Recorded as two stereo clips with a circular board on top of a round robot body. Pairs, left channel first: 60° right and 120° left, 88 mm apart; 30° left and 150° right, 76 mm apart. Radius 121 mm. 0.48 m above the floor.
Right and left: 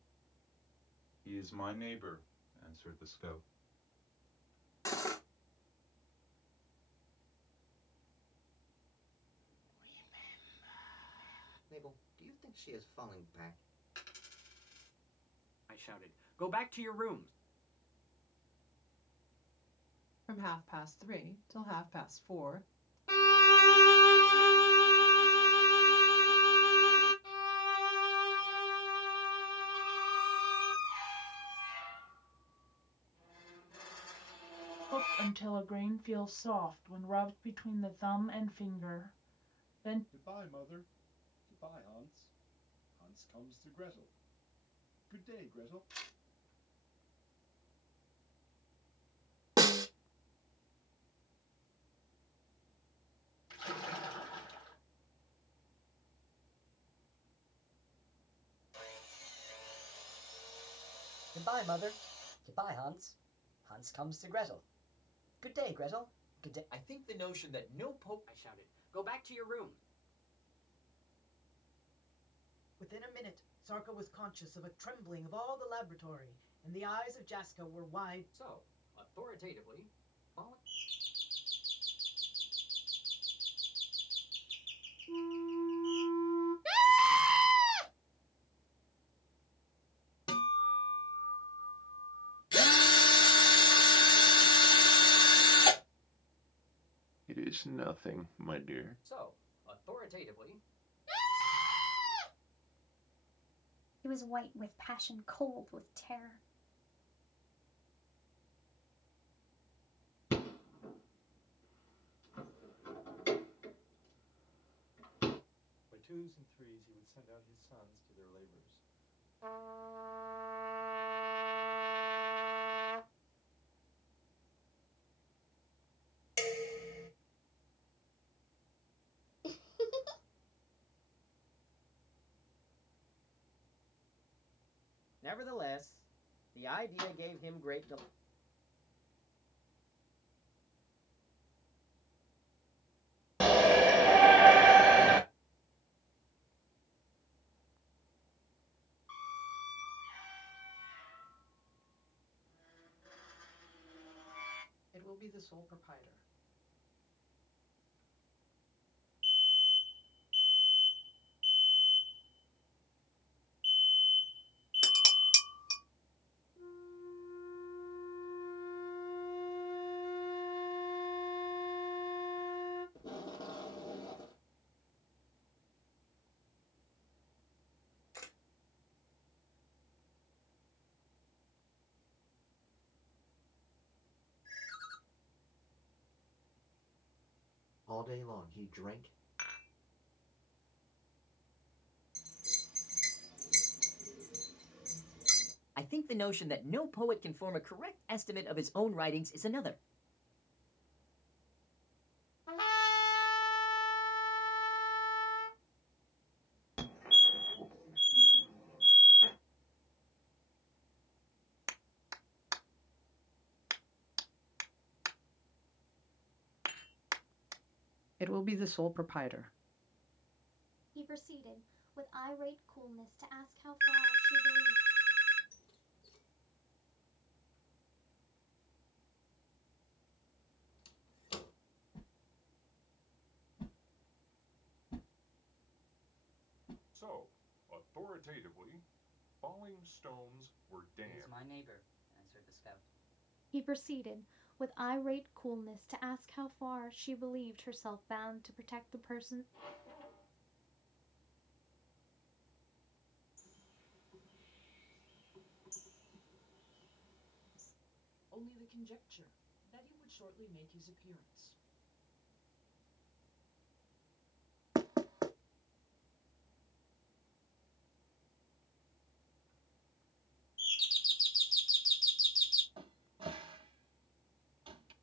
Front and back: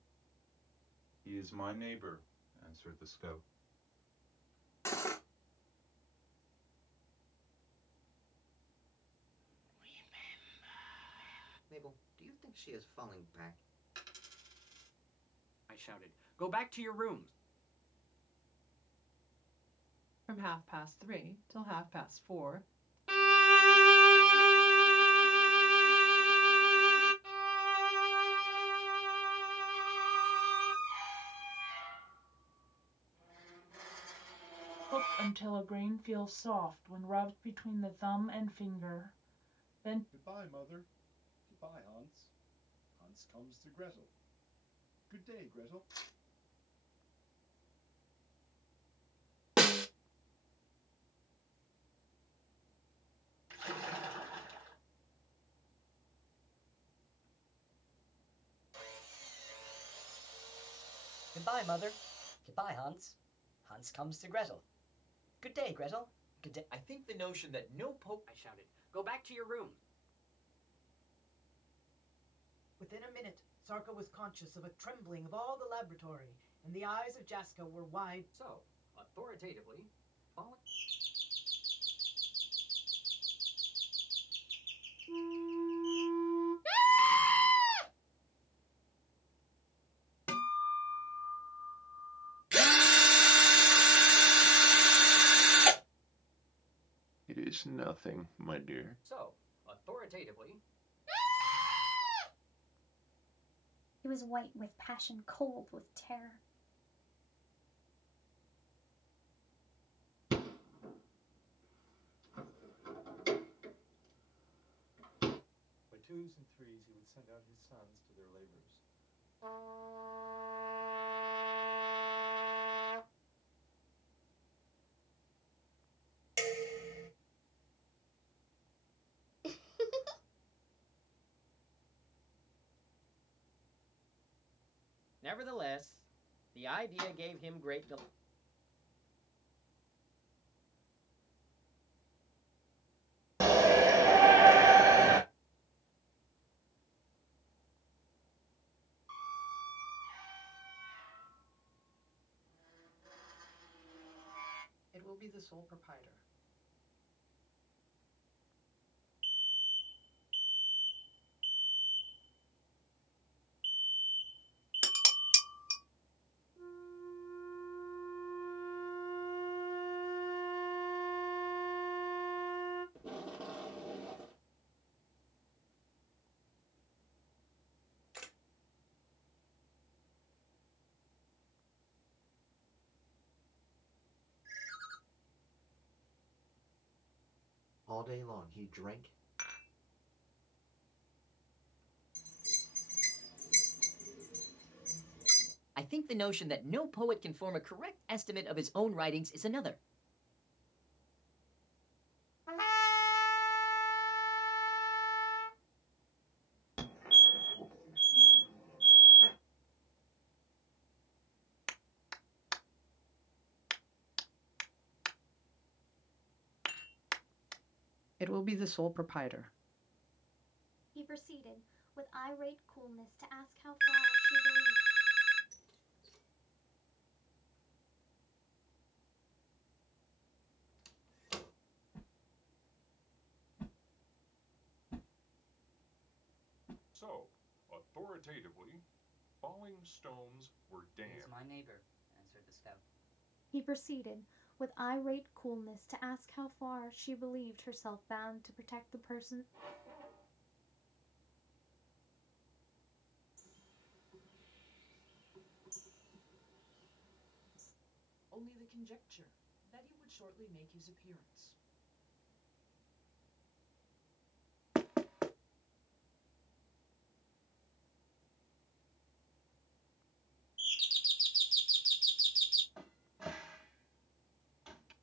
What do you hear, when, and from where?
1.2 s a man speaking: 110° right, 1.7 m
4.8 s cutlery clinking: 15° right, 0.9 m
9.4 s whispering: 70° right, 0.9 m
11.7 s a man speaking: 80° right, 2.5 m
13.9 s a dropped coin: 115° right, 2.5 m
15.7 s a man speaking: 25° right, 1.1 m
20.3 s a woman speaking: 90° right, 1.2 m
23.1 s a violin: 80° right, 1.0 m
27.2 s a violin: 75° right, 1.7 m
29.7 s a squeak: 95° right, 3.5 m
34.9 s a woman speaking: 100° right, 4 m
40.1 s a man speaking: 105° right, 3.5 m
45.9 s tearing paper: 25° left, 1.0 m
49.6 s a snare drum: 135° left, 0.9 m
53.5 s a splash: 95° right, 3.5 m
58.7 s sawing: 110° right, 2 m
61.4 s a man speaking: 125° left, 1.2 m
66.7 s a man speaking: 80° right, 1.9 m
68.3 s a man speaking: 80° right, 1.7 m
72.8 s a man speaking: 90° right, 3.5 m
78.3 s a man speaking: 105° right, 2 m
80.7 s a doorbell: 115° right, 3 m
85.1 s a flute: 65° right, 1.5 m
86.7 s a scream: 55° left, 0.8 m
90.3 s a guitar: 35° right, 1.1 m
92.5 s a drill: 75° right, 0.9 m
97.3 s a man speaking: 155° left, 0.8 m
99.0 s a man speaking: 85° right, 1.9 m
101.1 s a scream: 95° right, 3 m
104.0 s a woman speaking: 15° right, 1.3 m
110.3 s a rattle: 120° right, 3 m
115.9 s a man speaking: 110° right, 2 m
119.4 s a trumpet: 165° right, 0.7 m
126.4 s dishes clattering: 110° right, 2.5 m
129.4 s a giggle: 65° right, 1.5 m
135.2 s a man speaking: 75° right, 0.9 m
137.0 s keys jangling: 105° right, 3 m
143.4 s a shout: 135° right, 1.5 m
149.1 s a squeak: 125° right, 2 m
154.9 s a man speaking: 90° right, 2.5 m
159.2 s a fire alarm: 160° left, 1.9 m
164.8 s dishes clattering: 90° right, 1.9 m
166.6 s a flute: 105° right, 1.1 m
172.9 s tape being pulled: 75° right, 1.3 m
178.1 s a camera shutter: 70° right, 1.5 m
184.4 s a ringtone: 95° right, 2 m
187.9 s a man speaking: 115° right, 3 m
189.4 s dishes clattering: 125° right, 1.3 m
192.2 s a bell: 50° left, 1.4 m
195.8 s a man speaking: 80° right, 0.8 m
202.5 s a trumpet: 20° right, 0.8 m
206.8 s a fire alarm: 15° right, 1.6 m
211.7 s a clap: 105° left, 0.7 m
216.7 s dishes clattering: 110° right, 3 m
218.2 s a man speaking: 160° left, 0.7 m
220.9 s a woman speaking: 100° left, 1.2 m
223.8 s a phone ringing: 140° left, 0.7 m
225.5 s a squeak: 65° right, 0.6 m
231.9 s a whoosh: 40° right, 1.1 m
236.9 s a man speaking: 140° left, 1.3 m
241.0 s a man speaking: 110° right, 3 m
243.5 s a woman speaking: 50° left, 1.2 m
249.5 s a squeak: 100° right, 3 m
253.4 s a bird: 110° right, 2.5 m
258.3 s a woman speaking: 85° right, 2.5 m
264.8 s knocking: 130° left, 0.6 m
270.6 s a doorbell: 90° right, 3 m
272.8 s a cupboard door: 125° left, 0.5 m